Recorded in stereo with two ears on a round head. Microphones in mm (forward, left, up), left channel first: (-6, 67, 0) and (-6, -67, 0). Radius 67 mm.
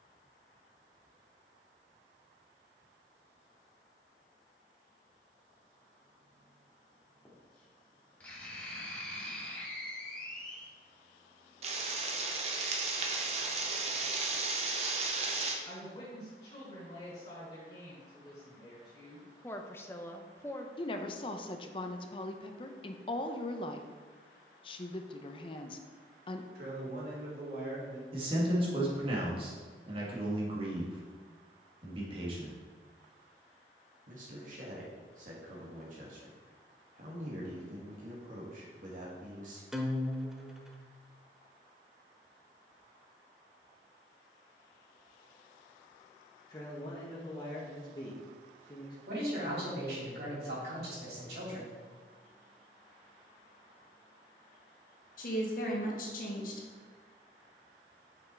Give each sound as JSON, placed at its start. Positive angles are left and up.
{"t": 5.6, "sound": "writing", "side_deg": 10, "distance_m": 1.9}
{"t": 11.6, "sound": "frying", "side_deg": -45, "distance_m": 1.0}
{"t": 15.7, "sound": "a woman speaking", "side_deg": 40, "distance_m": 3.5}
{"t": 19.4, "sound": "a woman speaking", "side_deg": 15, "distance_m": 0.7}
{"t": 20.8, "sound": "a woman speaking", "side_deg": 35, "distance_m": 0.6}
{"t": 26.6, "sound": "a man speaking", "side_deg": -65, "distance_m": 3.0}
{"t": 28.1, "sound": "a man speaking", "side_deg": -35, "distance_m": 1.9}
{"t": 34.1, "sound": "a man speaking", "side_deg": -55, "distance_m": 1.6}
{"t": 39.7, "sound": "a guitar", "side_deg": -5, "distance_m": 0.7}
{"t": 46.5, "sound": "a man speaking", "side_deg": 30, "distance_m": 1.2}
{"t": 49.1, "sound": "a man speaking", "side_deg": -75, "distance_m": 3.5}
{"t": 55.2, "sound": "a woman speaking", "side_deg": 60, "distance_m": 1.7}